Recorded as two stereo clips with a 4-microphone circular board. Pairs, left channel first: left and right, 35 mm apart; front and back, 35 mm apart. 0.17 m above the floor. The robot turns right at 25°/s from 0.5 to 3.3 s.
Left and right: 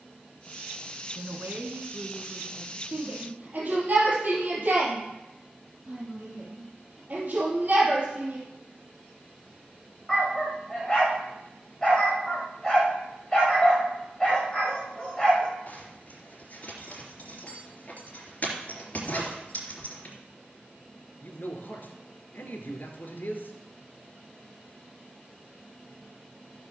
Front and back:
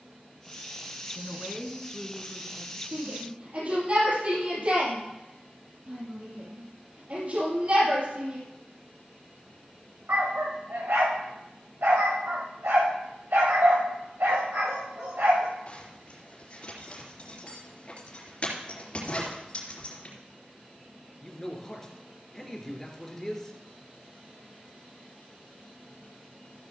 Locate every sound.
1.1 s a woman speaking: 85° right, 2.0 m; by 2.8 s 45° right, 2.0 m
2.9 s a shout: 155° right, 4.5 m; by 8.4 s 145° right, 4.5 m
10.1 s a dog barking: 170° left, 4.5 m
15.7 s a zipper: 50° left, 3.5 m
21.2 s a man speaking: 75° left, 2.5 m